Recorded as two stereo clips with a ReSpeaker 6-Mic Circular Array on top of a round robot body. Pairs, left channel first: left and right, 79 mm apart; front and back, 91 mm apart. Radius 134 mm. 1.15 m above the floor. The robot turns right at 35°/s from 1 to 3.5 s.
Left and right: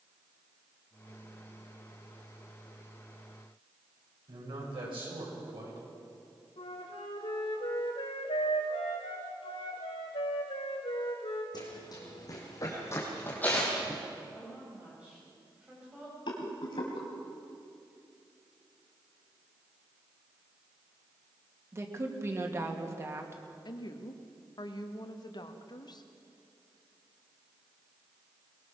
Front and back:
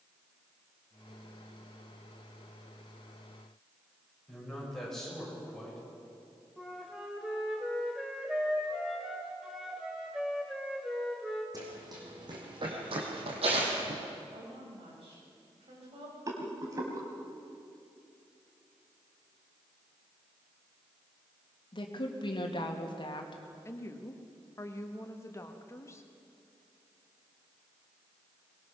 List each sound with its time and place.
4.3 s a man speaking: 85° right, 7.5 m
6.6 s a flute: 90° left, 1.6 m
11.5 s running footsteps: 130° left, 4 m; by 14.0 s straight behind, 3 m
14.3 s a woman speaking: 165° right, 7 m
16.3 s a rattle: 125° left, 2 m
21.7 s a woman speaking: 35° right, 2.5 m
23.6 s a woman speaking: 60° left, 1.6 m